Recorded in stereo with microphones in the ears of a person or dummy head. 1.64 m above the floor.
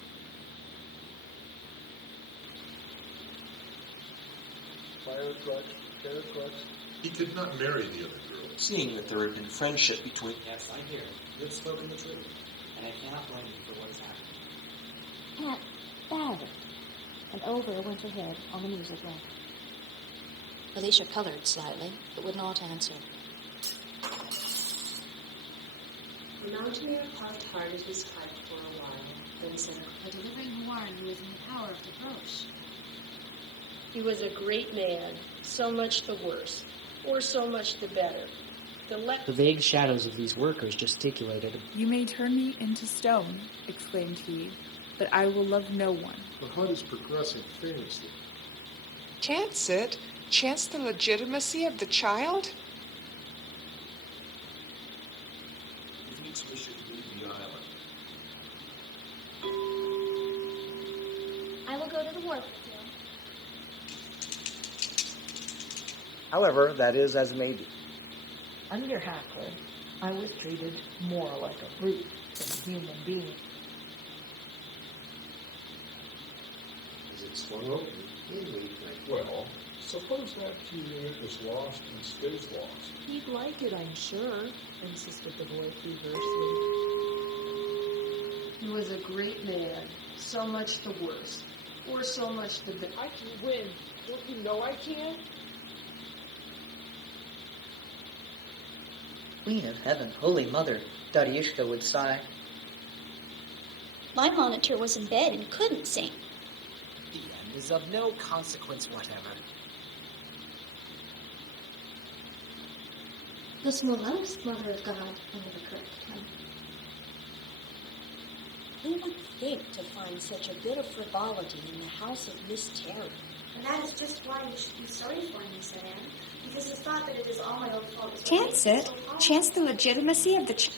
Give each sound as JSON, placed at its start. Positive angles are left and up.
{"t": 5.0, "sound": "a man speaking", "side_deg": 35, "distance_m": 3.5}
{"t": 7.0, "sound": "a man speaking", "side_deg": -85, "distance_m": 4.0}
{"t": 8.6, "sound": "a man speaking", "side_deg": 30, "distance_m": 2.5}
{"t": 10.4, "sound": "a man speaking", "side_deg": -35, "distance_m": 5.5}
{"t": 15.4, "sound": "a woman speaking", "side_deg": 25, "distance_m": 0.7}
{"t": 20.8, "sound": "a woman speaking", "side_deg": -25, "distance_m": 1.2}
{"t": 23.6, "sound": "a clunk", "side_deg": -25, "distance_m": 3.0}
{"t": 26.4, "sound": "a woman speaking", "side_deg": -80, "distance_m": 8.0}
{"t": 30.0, "sound": "a woman speaking", "side_deg": 85, "distance_m": 2.0}
{"t": 33.9, "sound": "a woman speaking", "side_deg": -35, "distance_m": 2.0}
{"t": 39.3, "sound": "a man speaking", "side_deg": -45, "distance_m": 0.7}
{"t": 41.7, "sound": "a woman speaking", "side_deg": 45, "distance_m": 0.5}
{"t": 46.4, "sound": "a man speaking", "side_deg": 60, "distance_m": 1.2}
{"t": 49.2, "sound": "a woman speaking", "side_deg": 0, "distance_m": 0.8}
{"t": 56.0, "sound": "a man speaking", "side_deg": 65, "distance_m": 4.0}
{"t": 59.4, "sound": "a clink", "side_deg": -65, "distance_m": 5.5}
{"t": 61.7, "sound": "a woman speaking", "side_deg": 5, "distance_m": 3.0}
{"t": 63.9, "sound": "typing on a keyboard", "side_deg": 60, "distance_m": 1.8}
{"t": 66.3, "sound": "a man speaking", "side_deg": 15, "distance_m": 0.5}
{"t": 68.7, "sound": "a woman speaking", "side_deg": -10, "distance_m": 1.5}
{"t": 72.3, "sound": "a dropped coin", "side_deg": 0, "distance_m": 1.1}
{"t": 77.1, "sound": "a man speaking", "side_deg": -25, "distance_m": 5.0}
{"t": 79.0, "sound": "a man speaking", "side_deg": 30, "distance_m": 6.5}
{"t": 83.1, "sound": "a woman speaking", "side_deg": -75, "distance_m": 0.9}
{"t": 86.2, "sound": "a clink", "side_deg": -20, "distance_m": 3.0}
{"t": 88.6, "sound": "a woman speaking", "side_deg": 20, "distance_m": 1.9}
{"t": 93.0, "sound": "a woman speaking", "side_deg": 35, "distance_m": 1.1}
{"t": 99.5, "sound": "a man speaking", "side_deg": -25, "distance_m": 1.6}
{"t": 104.2, "sound": "a woman speaking", "side_deg": -30, "distance_m": 1.2}
{"t": 107.1, "sound": "a man speaking", "side_deg": -70, "distance_m": 1.4}
{"t": 113.6, "sound": "a woman speaking", "side_deg": -25, "distance_m": 2.5}
{"t": 118.8, "sound": "a woman speaking", "side_deg": 30, "distance_m": 2.0}
{"t": 123.5, "sound": "a woman speaking", "side_deg": -55, "distance_m": 6.5}
{"t": 128.2, "sound": "a woman speaking", "side_deg": 35, "distance_m": 0.8}